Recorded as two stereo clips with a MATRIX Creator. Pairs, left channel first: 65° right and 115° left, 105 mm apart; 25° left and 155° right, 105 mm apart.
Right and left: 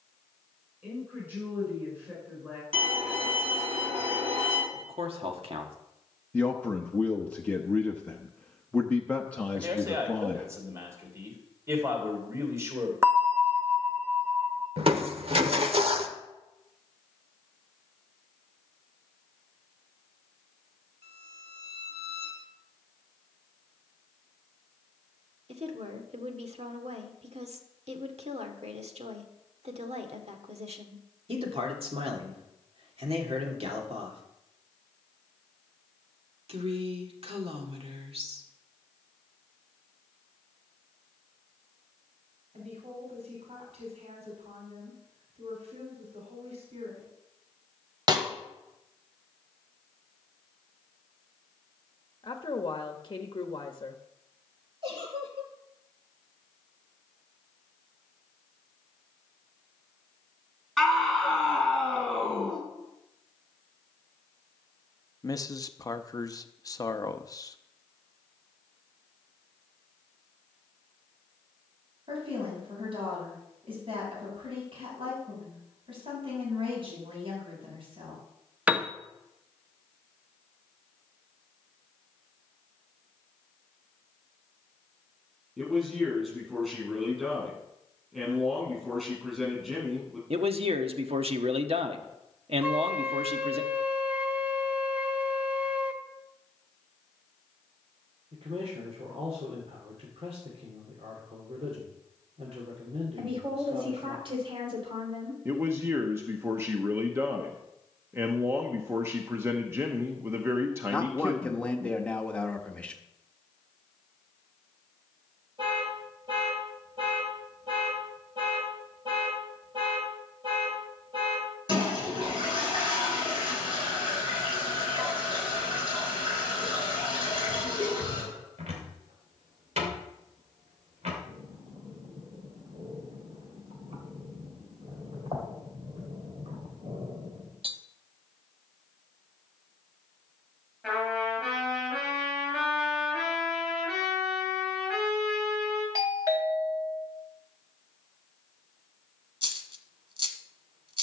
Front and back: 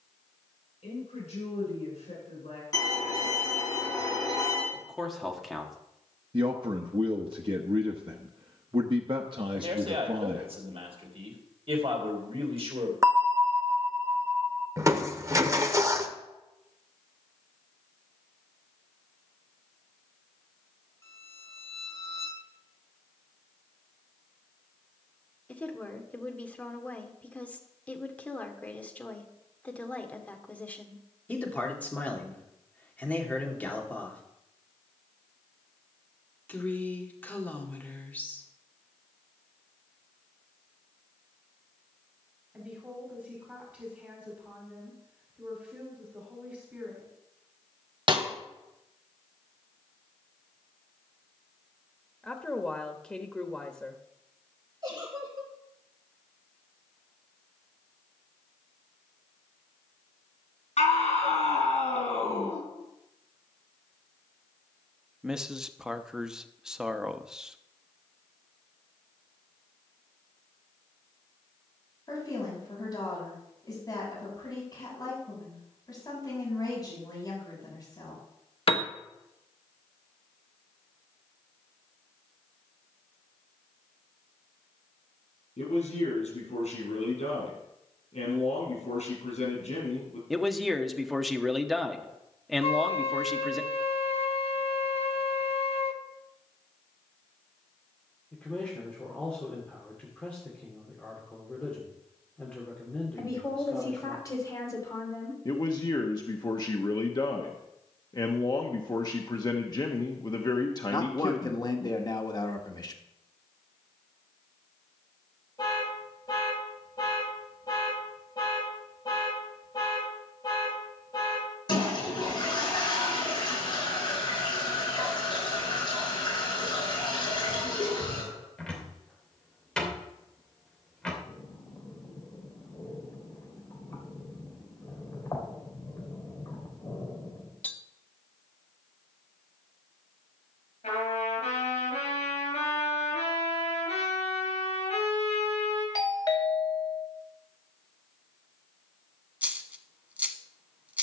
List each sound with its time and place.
0.8 s a woman speaking: 40° left, 6.5 m
2.7 s a violin: 80° left, 4 m
4.7 s a man speaking: 115° left, 1.4 m
6.3 s a man speaking: 140° right, 0.8 m
9.5 s a man speaking: 175° left, 3 m
13.0 s a bell: 165° left, 1.3 m
14.8 s crushing: 140° left, 1.0 m
21.0 s a violin: 85° left, 2 m
25.5 s a woman speaking: 100° left, 1.6 m
31.3 s a man speaking: 100° left, 2.5 m
36.5 s a woman speaking: 95° left, 2 m
42.5 s a woman speaking: 125° left, 4 m
48.1 s a snare drum: 165° left, 1.7 m
52.2 s a woman speaking: 55° right, 1.0 m
54.8 s a giggle: 150° left, 3.5 m
60.8 s a scream: 25° left, 6 m
65.2 s a man speaking: 80° right, 0.7 m
72.1 s a woman speaking: 75° left, 6 m
78.7 s a piano: 40° left, 1.0 m
85.6 s a man speaking: 25° left, 7.5 m
90.3 s a man speaking: 115° left, 1.0 m
92.6 s a flute: 35° left, 1.0 m
98.3 s a man speaking: 100° left, 2.5 m
103.2 s a woman speaking: 80° left, 3 m
105.5 s a man speaking: 55° left, 0.9 m
110.9 s a man speaking: 5° left, 1.3 m
115.6 s an alarm: 75° left, 5.5 m
121.7 s a toilet flushing: 70° left, 6.5 m
128.6 s a cupboard door: 105° left, 2.5 m
131.3 s breathing: 85° left, 2.5 m
137.6 s tapping: 95° left, 0.8 m
140.8 s a trumpet: 25° left, 5.5 m
145.9 s a doorbell: 65° left, 2 m
149.4 s a dropped coin: 130° left, 1.0 m